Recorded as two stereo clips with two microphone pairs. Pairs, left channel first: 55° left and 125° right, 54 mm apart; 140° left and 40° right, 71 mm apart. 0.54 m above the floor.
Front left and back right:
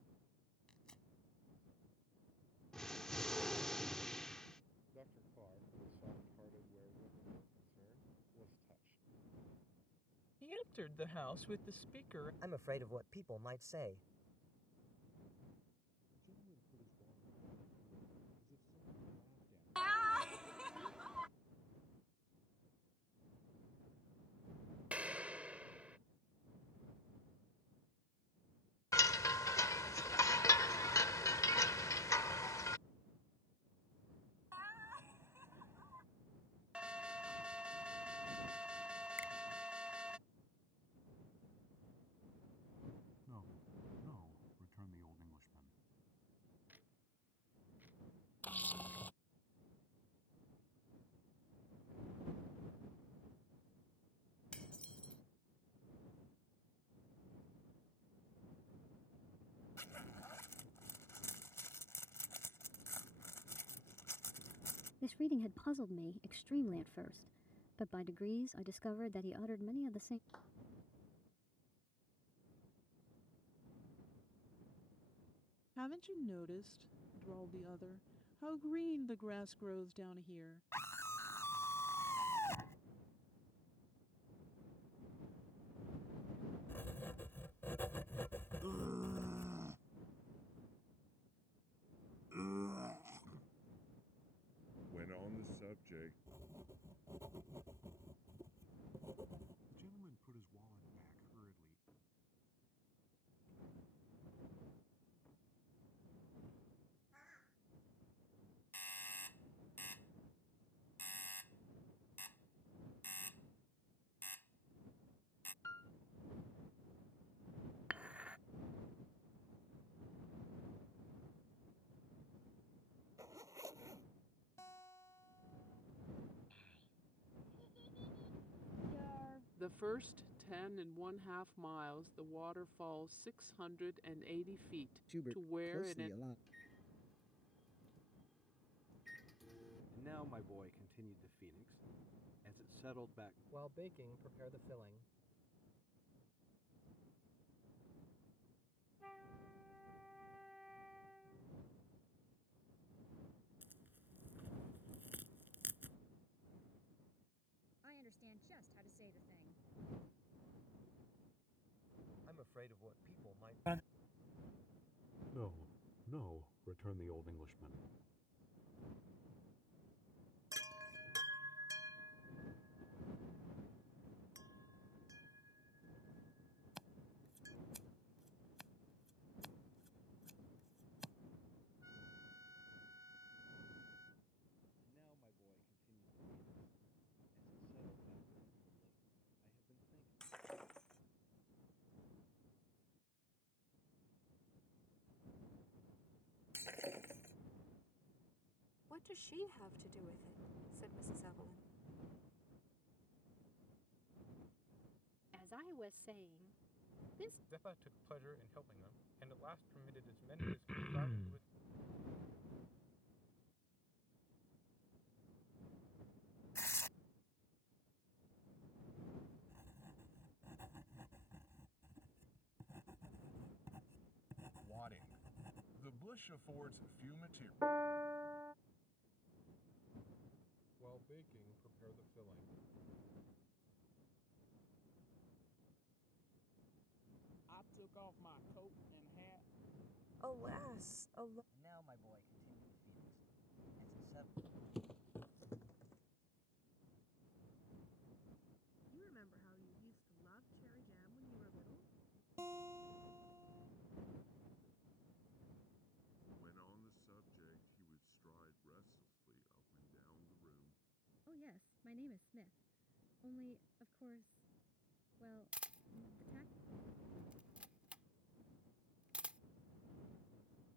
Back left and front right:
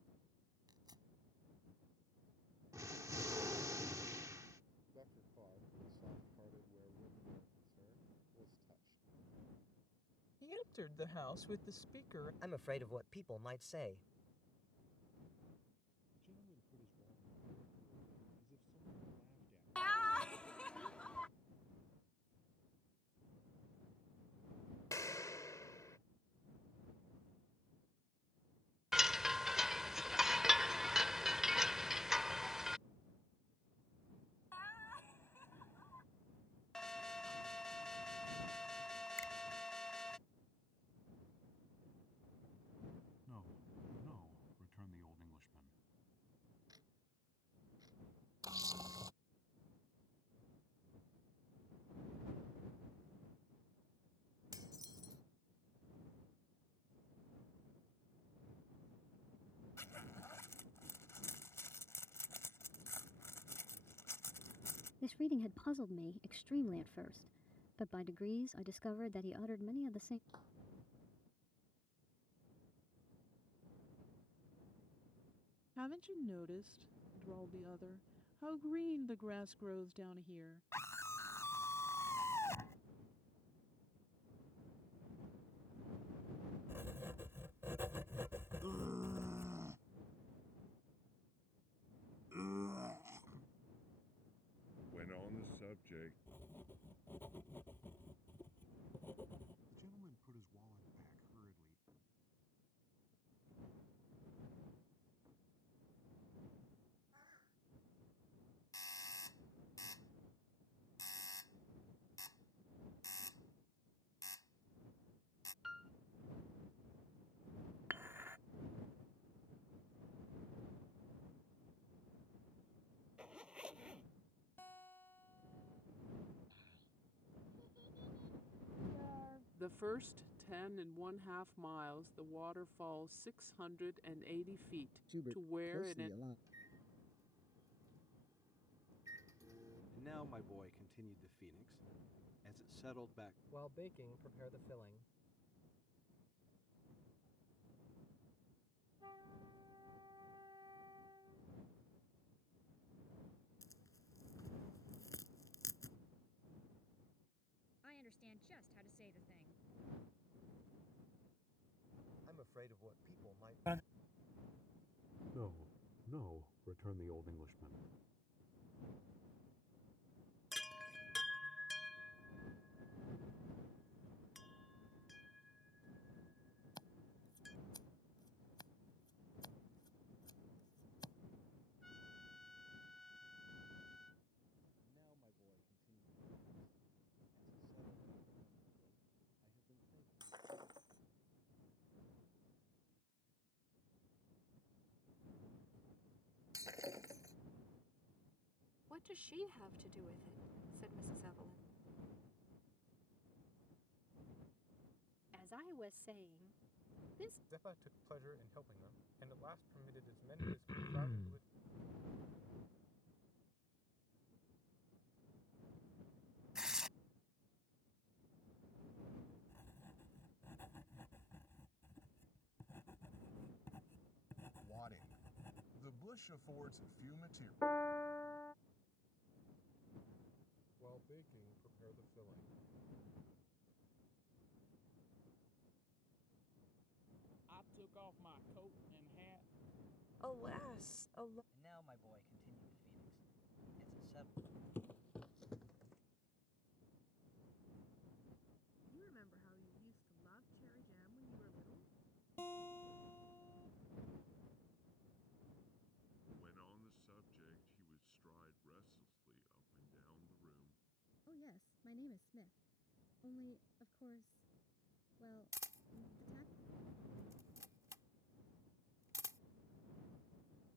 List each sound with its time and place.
0.7 s tearing paper: 25° right
2.7 s an explosion: 25° right
4.9 s a man speaking: 65° right
10.4 s a woman speaking: 110° left
12.4 s a man speaking: 130° right
16.1 s a man speaking: 125° right
19.8 s laughter: 170° right
24.9 s an explosion: 170° left
28.9 s a chime: 40° left
34.5 s laughter: 165° right
36.7 s an alarm: 150° right
39.2 s a finger snap: 175° right
43.3 s a man speaking: 130° right
46.7 s ticking: 70° right
48.4 s a camera shutter: 5° right
54.5 s dishes clattering: 15° right
59.8 s a zipper: 85° left
65.0 s a woman speaking: 80° left
70.3 s a clap: 25° right
75.8 s a woman speaking: 5° right
80.7 s a scream: 85° left
86.7 s writing: 10° left
88.6 s a scream: 95° right
94.9 s a man speaking: 160° right
96.3 s writing: 160° right
99.7 s a man speaking: 85° right
101.9 s a cupboard door: straight ahead
107.1 s a bird: 50° right
108.7 s a doorbell: 100° left
115.6 s a piano: 40° left
117.9 s dishes clattering: 75° right
123.2 s a zipper: 115° right
124.6 s a guitar: 75° left
126.5 s a child speaking: 20° right
129.6 s a woman speaking: 85° right
135.1 s a man speaking: 40° right
136.5 s a microwave: 40° right
139.9 s a man speaking: 130° right
143.5 s a man speaking: 165° right
149.0 s a flute: 40° right
153.6 s tearing paper: straight behind
157.8 s a woman speaking: 140° right
162.3 s a man speaking: 80° right
163.7 s a bicycle bell: 90° right
165.3 s a man speaking: 35° right
170.5 s a chime: 130° right
176.8 s scissors: 150° left
181.8 s a trumpet: 135° right
184.8 s a man speaking: 15° right
190.2 s breaking glass: 25° right
196.5 s breaking glass: 85° right
198.9 s a woman speaking: 25° left
205.3 s a woman speaking: 90° right
207.5 s a man speaking: 70° right
210.4 s throat clearing: 125° left
216.6 s tearing paper: 35° left
219.5 s writing: 165° right
224.6 s a man speaking: 100° left
227.6 s a piano: 160° right
230.8 s a man speaking: 105° left
237.5 s a woman speaking: 20° left
240.2 s a woman speaking: 145° right
241.5 s a man speaking: 135° right
244.4 s footsteps: 175° right; by 246.0 s 45° left
248.9 s a woman speaking: 85° left
252.4 s a guitar: 165° right
256.4 s a man speaking: 55° left
261.3 s a woman speaking: 170° left
265.5 s a camera shutter: 65° right